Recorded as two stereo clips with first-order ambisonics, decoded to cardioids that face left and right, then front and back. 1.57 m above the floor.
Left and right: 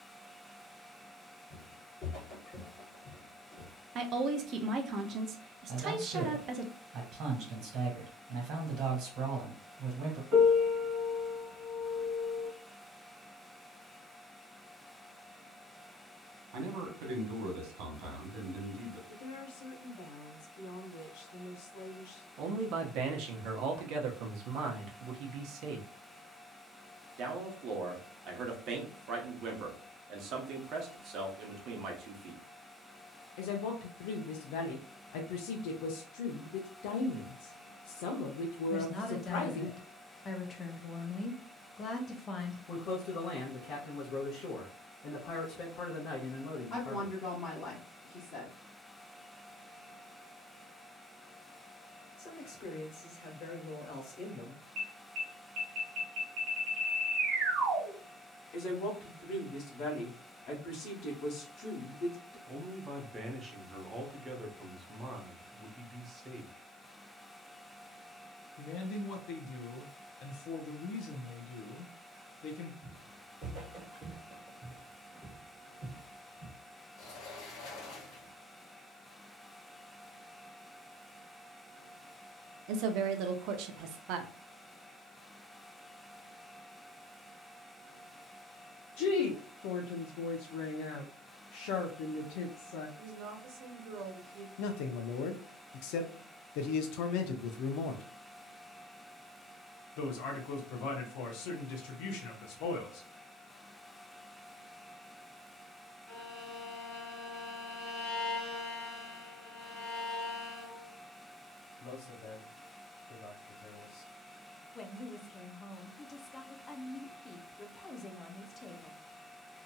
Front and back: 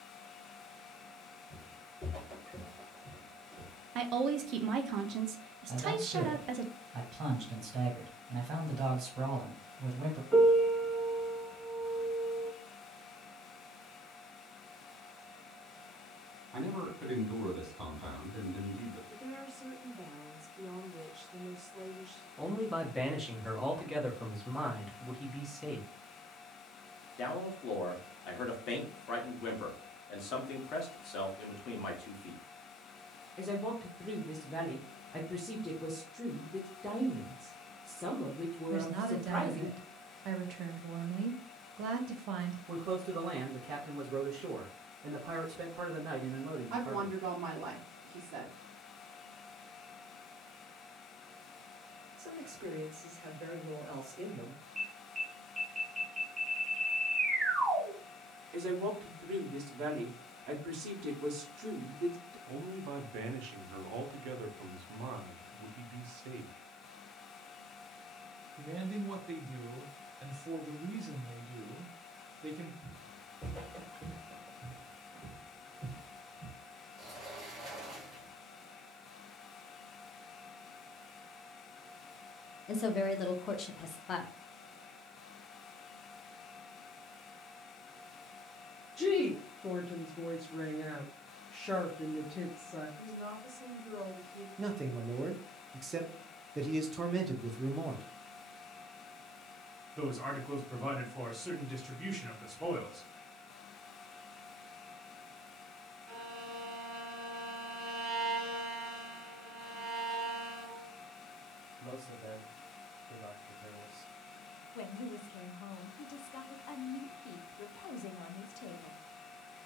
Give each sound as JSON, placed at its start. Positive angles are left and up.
{"t": 1.5, "sound": "footsteps", "azimuth_deg": 45, "distance_m": 2.0}
{"t": 4.0, "sound": "a woman speaking", "azimuth_deg": -140, "distance_m": 0.5}
{"t": 5.7, "sound": "a man speaking", "azimuth_deg": -130, "distance_m": 1.4}
{"t": 10.3, "sound": "a piano", "azimuth_deg": -75, "distance_m": 1.6}
{"t": 16.5, "sound": "a man speaking", "azimuth_deg": -105, "distance_m": 1.2}
{"t": 19.1, "sound": "a woman speaking", "azimuth_deg": 100, "distance_m": 0.9}
{"t": 22.4, "sound": "a man speaking", "azimuth_deg": -80, "distance_m": 0.7}
{"t": 27.2, "sound": "a man speaking", "azimuth_deg": -45, "distance_m": 0.9}
{"t": 33.4, "sound": "a woman speaking", "azimuth_deg": 80, "distance_m": 0.6}
{"t": 38.7, "sound": "a woman speaking", "azimuth_deg": 150, "distance_m": 0.6}
{"t": 42.7, "sound": "a man speaking", "azimuth_deg": 135, "distance_m": 0.8}
{"t": 46.7, "sound": "a woman speaking", "azimuth_deg": 150, "distance_m": 1.0}
{"t": 52.2, "sound": "a man speaking", "azimuth_deg": 135, "distance_m": 1.3}
{"t": 54.8, "sound": "an alarm", "azimuth_deg": -95, "distance_m": 0.8}
{"t": 58.5, "sound": "a woman speaking", "azimuth_deg": 135, "distance_m": 1.1}
{"t": 62.5, "sound": "a man speaking", "azimuth_deg": -165, "distance_m": 0.7}
{"t": 68.6, "sound": "a man speaking", "azimuth_deg": 110, "distance_m": 0.6}
{"t": 72.8, "sound": "footsteps", "azimuth_deg": -65, "distance_m": 1.9}
{"t": 77.0, "sound": "a sliding door", "azimuth_deg": 105, "distance_m": 1.0}
{"t": 82.7, "sound": "a woman speaking", "azimuth_deg": -60, "distance_m": 0.6}
{"t": 89.0, "sound": "a woman speaking", "azimuth_deg": 70, "distance_m": 0.6}
{"t": 93.0, "sound": "a woman speaking", "azimuth_deg": -55, "distance_m": 1.1}
{"t": 94.6, "sound": "a man speaking", "azimuth_deg": 105, "distance_m": 0.6}
{"t": 100.0, "sound": "a man speaking", "azimuth_deg": 90, "distance_m": 0.7}
{"t": 106.1, "sound": "a violin", "azimuth_deg": 140, "distance_m": 2.0}
{"t": 111.8, "sound": "a man speaking", "azimuth_deg": 125, "distance_m": 1.3}
{"t": 114.8, "sound": "a woman speaking", "azimuth_deg": 20, "distance_m": 0.5}